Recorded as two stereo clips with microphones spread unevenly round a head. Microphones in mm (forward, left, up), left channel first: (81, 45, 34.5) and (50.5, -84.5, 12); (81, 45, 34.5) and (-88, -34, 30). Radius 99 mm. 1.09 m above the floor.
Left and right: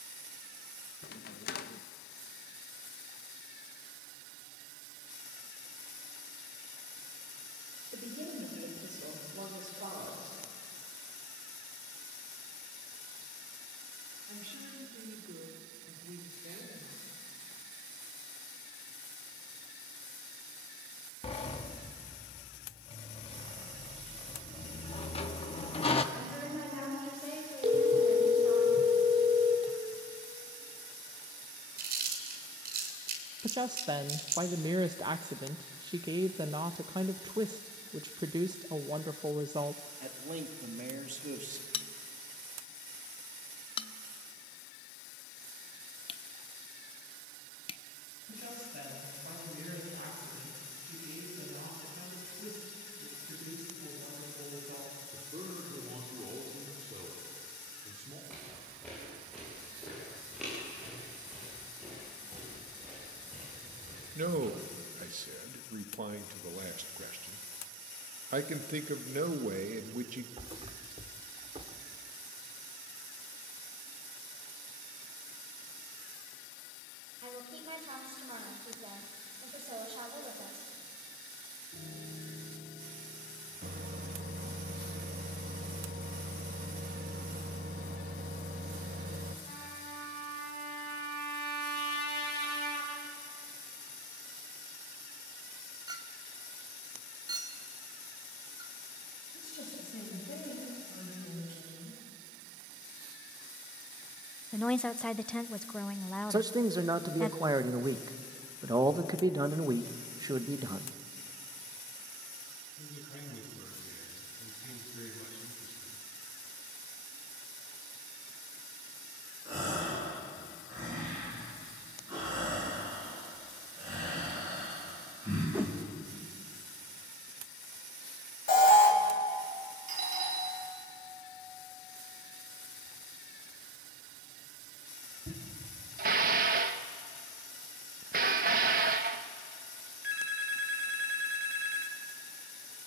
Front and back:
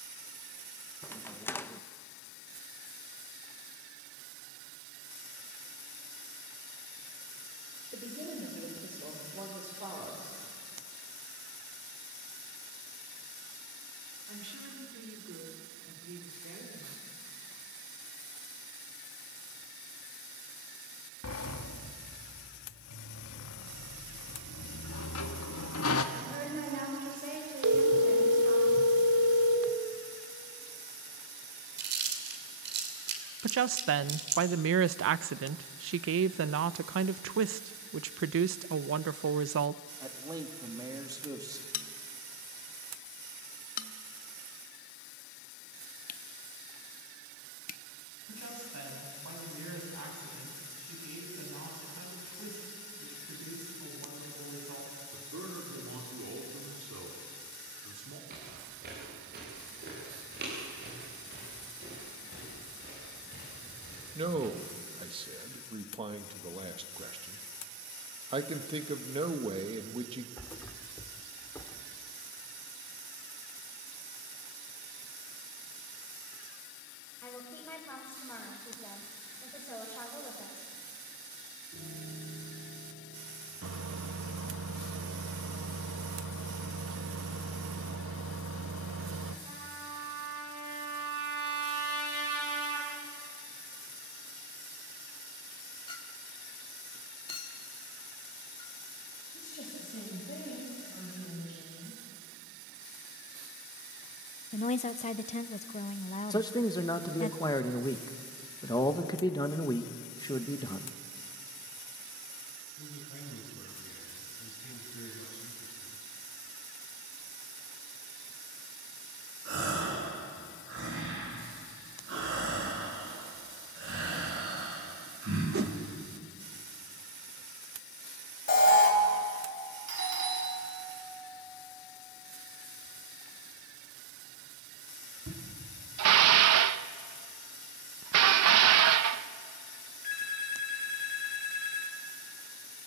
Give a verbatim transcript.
The beginning of the epistle was as follows. I'm trying to do good and please very much. But just then, by the merest accident, she gave the knot a kind of twist, which produced a wonderful result. At length the mare's hoofs. Just then, by the merest accident, she gave the knot a kind of twist, which produced a wonderful result. The bird will want to open itself. The small. No, I said, replying to the last question. I can think of no way in which you... I will keep my promise tomorrow, he said, and Priscilla shall go with us. The noise outside the tent was growing louder. Such things are not to be acquired in a week, but all that could be done in a week should be done. He was a kindly sort of man, and seemed very much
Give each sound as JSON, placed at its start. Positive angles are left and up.
{"t": 1.0, "sound": "a crack", "azimuth_deg": 105, "distance_m": 0.7}
{"t": 7.9, "sound": "a woman speaking", "azimuth_deg": -100, "distance_m": 4.0}
{"t": 14.3, "sound": "a woman speaking", "azimuth_deg": -125, "distance_m": 2.5}
{"t": 21.2, "sound": "a sliding door", "azimuth_deg": 30, "distance_m": 1.3}
{"t": 26.1, "sound": "a woman speaking", "azimuth_deg": 160, "distance_m": 6.0}
{"t": 27.6, "sound": "a phone ringing", "azimuth_deg": -165, "distance_m": 1.9}
{"t": 31.8, "sound": "chewing", "azimuth_deg": -120, "distance_m": 3.0}
{"t": 33.4, "sound": "a woman speaking", "azimuth_deg": -170, "distance_m": 0.6}
{"t": 40.0, "sound": "a man speaking", "azimuth_deg": -85, "distance_m": 1.8}
{"t": 41.7, "sound": "a bell", "azimuth_deg": 60, "distance_m": 0.6}
{"t": 48.3, "sound": "a woman speaking", "azimuth_deg": -145, "distance_m": 8.0}
{"t": 55.1, "sound": "a man speaking", "azimuth_deg": -165, "distance_m": 3.5}
{"t": 58.3, "sound": "footsteps", "azimuth_deg": 160, "distance_m": 8.5}
{"t": 64.2, "sound": "a man speaking", "azimuth_deg": -90, "distance_m": 1.3}
{"t": 70.4, "sound": "a thud", "azimuth_deg": -55, "distance_m": 1.5}
{"t": 77.2, "sound": "a woman speaking", "azimuth_deg": -55, "distance_m": 4.0}
{"t": 81.7, "sound": "a piano", "azimuth_deg": -115, "distance_m": 8.5}
{"t": 83.6, "sound": "a microwave", "azimuth_deg": -140, "distance_m": 1.1}
{"t": 89.5, "sound": "a trumpet", "azimuth_deg": 140, "distance_m": 8.0}
{"t": 95.9, "sound": "a clink", "azimuth_deg": -40, "distance_m": 2.0}
{"t": 99.3, "sound": "a woman speaking", "azimuth_deg": 75, "distance_m": 6.5}
{"t": 104.5, "sound": "a woman speaking", "azimuth_deg": -15, "distance_m": 0.7}
{"t": 106.3, "sound": "a man speaking", "azimuth_deg": -45, "distance_m": 1.1}
{"t": 112.8, "sound": "a man speaking", "azimuth_deg": 70, "distance_m": 5.0}
{"t": 119.5, "sound": "a gasp", "azimuth_deg": 180, "distance_m": 9.0}
{"t": 125.5, "sound": "a whoosh", "azimuth_deg": 180, "distance_m": 1.5}
{"t": 128.5, "sound": "an alarm", "azimuth_deg": 65, "distance_m": 4.0}
{"t": 129.9, "sound": "a doorbell", "azimuth_deg": -135, "distance_m": 4.5}
{"t": 136.0, "sound": "dishes clattering", "azimuth_deg": -155, "distance_m": 0.6}
{"t": 140.0, "sound": "a phone ringing", "azimuth_deg": -25, "distance_m": 3.0}